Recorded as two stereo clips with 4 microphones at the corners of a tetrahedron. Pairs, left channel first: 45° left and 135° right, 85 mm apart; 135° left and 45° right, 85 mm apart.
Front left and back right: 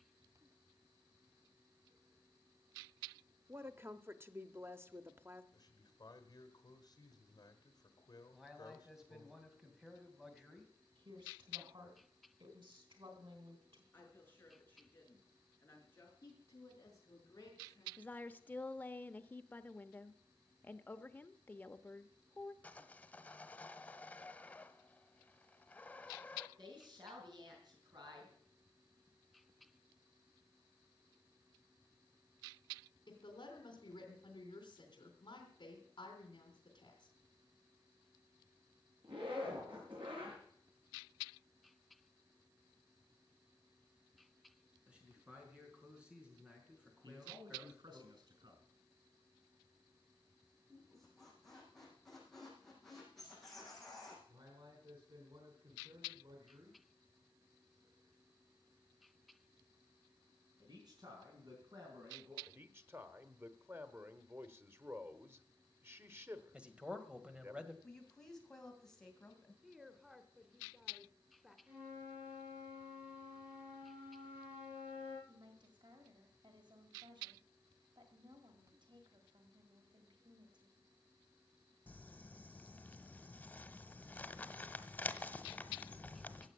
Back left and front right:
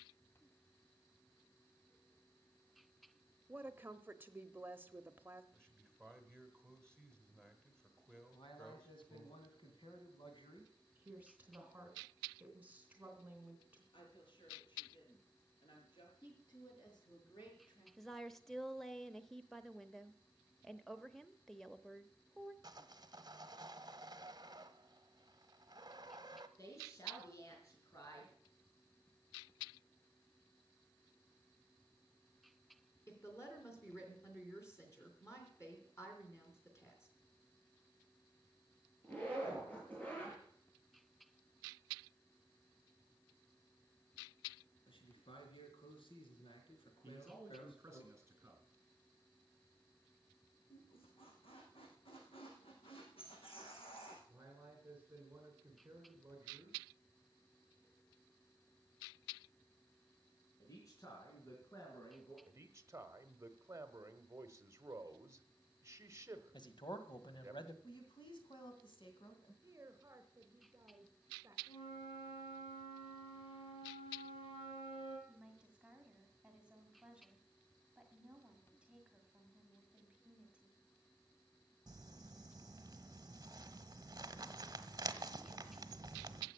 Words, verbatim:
What a comfort to be blessed with a plastic. There should be five-year closed seasons enacted for quail. My life has been one of comparative luxury. Pierced to the heart. It was struggling with... I feel sure that she didn't. And I felt heaped to it as to a great treasure. Desire still lay in a heap by the window, and over him the yellow bird. They shall be ants, he cried. If the letter must be written under your censure, my faith, I renounce the task. There should be five-year closed seasons enacted for quail. He's always been pressing us to come. My life has been one of comparative luxury. And each time the clamoring vo- and each time the clamoring voices rose, she shivered. As he tore it open and yep. read them. Will you please coil up the stake rope? And dear heart that he died fast. He might discard her at his own pleasure, but no one would take her from him with impunity.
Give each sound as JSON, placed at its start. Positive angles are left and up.
{"t": 3.5, "sound": "a woman speaking", "azimuth_deg": -95, "distance_m": 1.0}
{"t": 5.5, "sound": "a man speaking", "azimuth_deg": 55, "distance_m": 1.7}
{"t": 8.3, "sound": "a man speaking", "azimuth_deg": 140, "distance_m": 3.0}
{"t": 10.9, "sound": "a woman speaking", "azimuth_deg": -115, "distance_m": 3.5}
{"t": 13.9, "sound": "a woman speaking", "azimuth_deg": 110, "distance_m": 6.0}
{"t": 16.2, "sound": "a woman speaking", "azimuth_deg": 100, "distance_m": 5.5}
{"t": 18.0, "sound": "a woman speaking", "azimuth_deg": 55, "distance_m": 0.8}
{"t": 22.6, "sound": "sawing", "azimuth_deg": -25, "distance_m": 0.9}
{"t": 26.6, "sound": "a woman speaking", "azimuth_deg": -170, "distance_m": 5.0}
{"t": 33.1, "sound": "a woman speaking", "azimuth_deg": 80, "distance_m": 3.5}
{"t": 39.0, "sound": "a zipper", "azimuth_deg": -150, "distance_m": 6.5}
{"t": 44.9, "sound": "a man speaking", "azimuth_deg": 145, "distance_m": 4.0}
{"t": 47.0, "sound": "a man speaking", "azimuth_deg": -110, "distance_m": 5.0}
{"t": 50.7, "sound": "a squeak", "azimuth_deg": 130, "distance_m": 5.5}
{"t": 54.3, "sound": "a man speaking", "azimuth_deg": -115, "distance_m": 3.0}
{"t": 60.6, "sound": "a man speaking", "azimuth_deg": -175, "distance_m": 4.5}
{"t": 62.5, "sound": "a man speaking", "azimuth_deg": -85, "distance_m": 1.2}
{"t": 66.5, "sound": "a man speaking", "azimuth_deg": 150, "distance_m": 1.6}
{"t": 67.8, "sound": "a woman speaking", "azimuth_deg": 125, "distance_m": 3.0}
{"t": 69.6, "sound": "a woman speaking", "azimuth_deg": -50, "distance_m": 1.5}
{"t": 71.7, "sound": "a flute", "azimuth_deg": 150, "distance_m": 3.5}
{"t": 75.3, "sound": "a woman speaking", "azimuth_deg": -125, "distance_m": 2.0}
{"t": 81.9, "sound": "crumpling", "azimuth_deg": -20, "distance_m": 0.9}